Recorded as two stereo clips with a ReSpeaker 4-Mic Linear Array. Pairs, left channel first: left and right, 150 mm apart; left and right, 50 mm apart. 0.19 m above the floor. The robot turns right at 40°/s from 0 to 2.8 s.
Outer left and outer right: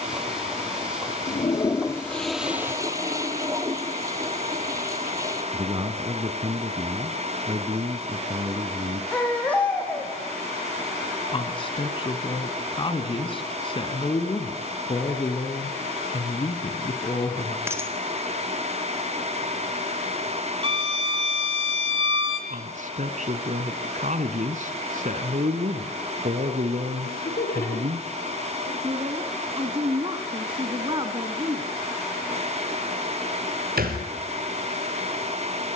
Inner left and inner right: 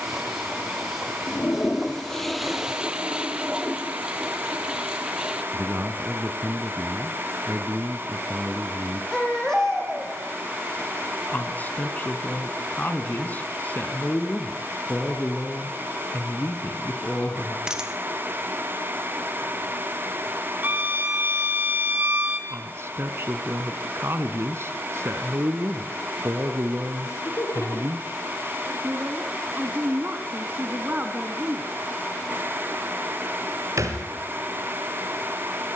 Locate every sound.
1.3 s a toilet flushing: 140° left, 0.8 m; by 5.4 s 160° right, 0.8 m
5.5 s a man speaking: 35° right (ahead or behind), 1.3 m
9.1 s a baby crying: 10° left (ahead or behind), 5.5 m
11.3 s a man speaking: 35° left (ahead or behind), 2.0 m
17.7 s a dropped coin: 15° right (ahead or behind), 1.6 m
20.6 s a violin: 35° right (ahead or behind), 2.0 m
22.5 s a man speaking: 55° right (ahead or behind), 1.6 m
27.0 s laughter: 65° left (ahead or behind), 4.5 m
28.8 s a woman speaking: 35° right (ahead or behind), 1.4 m
33.8 s a thud: 70° right (ahead or behind), 4.5 m